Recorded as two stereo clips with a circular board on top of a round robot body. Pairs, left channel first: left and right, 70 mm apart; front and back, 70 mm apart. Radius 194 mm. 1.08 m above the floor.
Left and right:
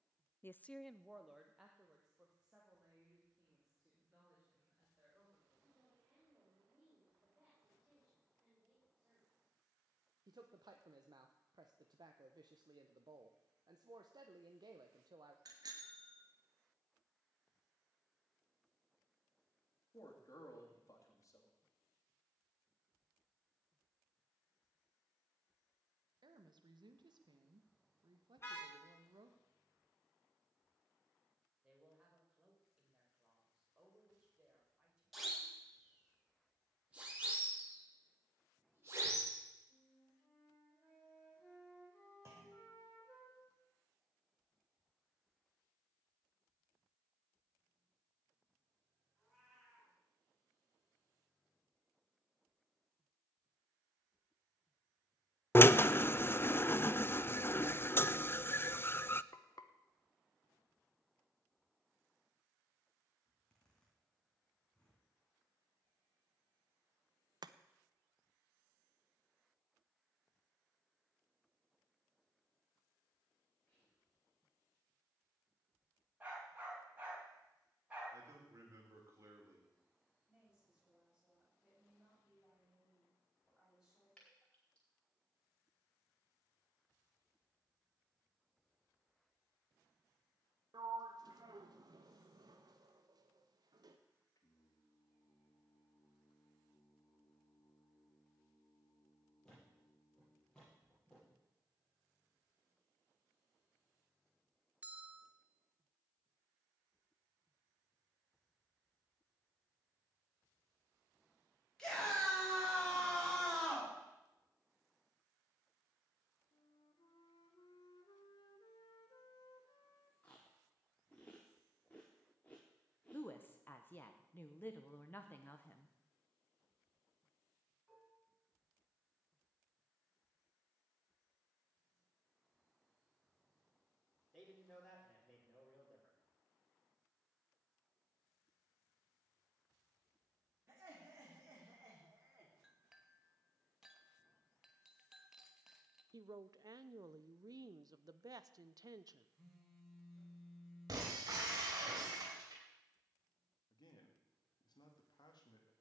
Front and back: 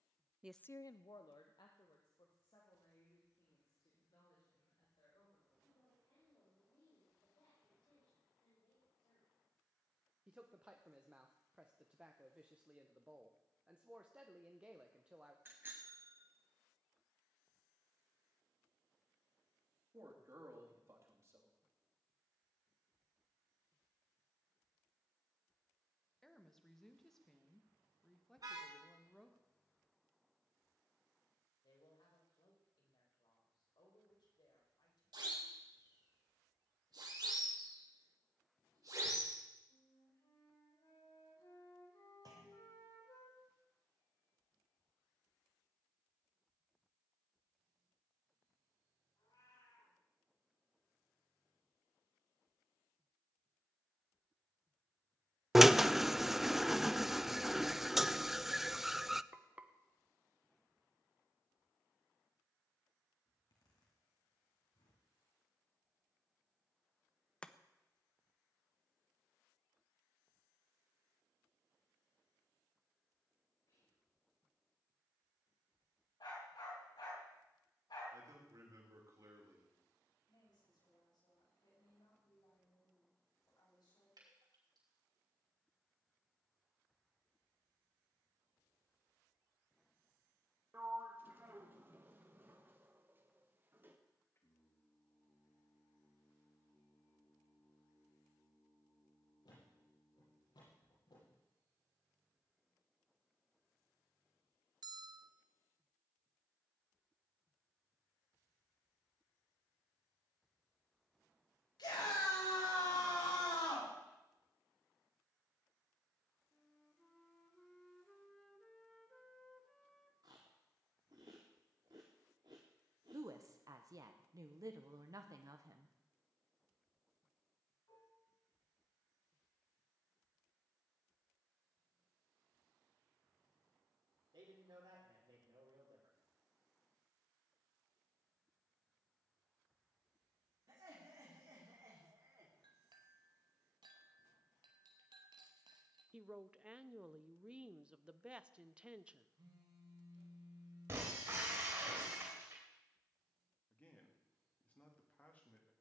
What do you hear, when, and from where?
0.4 s a woman speaking: 120° left, 0.5 m; by 5.5 s 15° right, 7 m
5.6 s a woman speaking: 15° right, 6 m
10.3 s a man speaking: 105° right, 1.1 m
15.4 s a bicycle bell: 120° right, 2 m
19.9 s a man speaking: 135° left, 3 m
26.2 s a woman speaking: 85° right, 1.3 m
28.4 s a car horn: 150° left, 4.5 m
31.6 s a man speaking: 10° right, 4.5 m
35.1 s a siren: straight behind, 3.5 m; by 39.4 s 140° right, 3 m
39.7 s a flute: straight ahead, 7.5 m
42.2 s a clunk: 145° right, 1.3 m
49.2 s a cat meowing: 5° left, 8 m
55.5 s a drill: 100° left, 0.6 m
59.3 s frying: 115° left, 1.3 m
63.3 s a zipper: 15° left, 3.5 m
67.4 s chopping: 75° right, 0.7 m
73.7 s whispering: 20° left, 5.5 m
76.2 s a dog barking: 20° right, 5 m
78.1 s a man speaking: 140° right, 4 m
80.3 s a woman speaking: 10° right, 8.5 m
84.2 s dripping: 165° left, 4.5 m
90.7 s a sliding door: 120° right, 1.3 m
94.3 s singing: 55° left, 3 m
99.5 s a thud: 10° left, 7 m
104.8 s a bell: 160° right, 0.6 m
111.8 s a scream: 10° left, 6.5 m
116.5 s a flute: 85° left, 1.2 m
120.2 s chewing: 160° left, 0.6 m
123.1 s a woman speaking: 150° left, 1.1 m
127.9 s dishes clattering: straight ahead, 9 m
134.3 s a man speaking: 175° left, 4 m
140.7 s laughter: 145° right, 3.5 m
142.6 s a clink: 175° right, 1.1 m
146.1 s a woman speaking: 105° right, 0.8 m
149.4 s a phone buzzing: 175° left, 2.5 m
150.9 s breaking glass: 125° right, 4 m
153.7 s a man speaking: 70° left, 1.8 m